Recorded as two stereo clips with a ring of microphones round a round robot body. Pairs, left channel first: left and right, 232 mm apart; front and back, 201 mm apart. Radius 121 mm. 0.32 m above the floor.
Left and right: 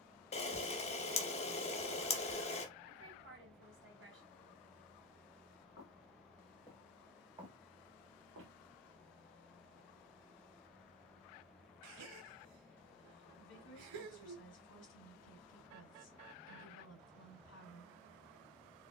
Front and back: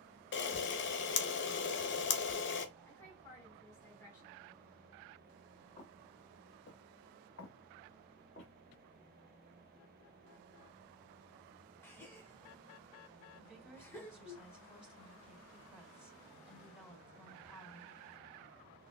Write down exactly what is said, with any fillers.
Vigorous exercise forced him to take deep breaths and develop lung power.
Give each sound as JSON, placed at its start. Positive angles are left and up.
{"t": 0.3, "sound": "a camera shutter", "azimuth_deg": 25, "distance_m": 0.6}
{"t": 2.9, "sound": "a woman speaking", "azimuth_deg": -75, "distance_m": 2.5}
{"t": 5.8, "sound": "footsteps", "azimuth_deg": 55, "distance_m": 1.0}
{"t": 11.8, "sound": "a gasp", "azimuth_deg": -80, "distance_m": 0.6}
{"t": 13.4, "sound": "a woman speaking", "azimuth_deg": 95, "distance_m": 2.0}